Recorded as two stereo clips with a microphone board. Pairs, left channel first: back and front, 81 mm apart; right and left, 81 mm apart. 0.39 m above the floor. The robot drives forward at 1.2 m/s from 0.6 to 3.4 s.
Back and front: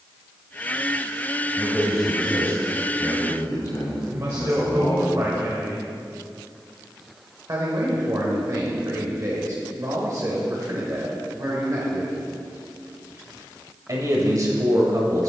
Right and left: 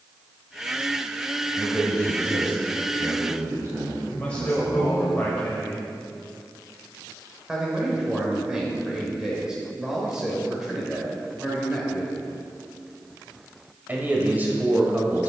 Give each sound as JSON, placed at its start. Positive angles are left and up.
{"t": 1.6, "sound": "a man speaking", "azimuth_deg": 75, "distance_m": 2.0}
{"t": 4.1, "sound": "a man speaking", "azimuth_deg": -25, "distance_m": 1.7}
{"t": 7.5, "sound": "a man speaking", "azimuth_deg": 10, "distance_m": 1.3}
{"t": 13.9, "sound": "a man speaking", "azimuth_deg": 30, "distance_m": 1.7}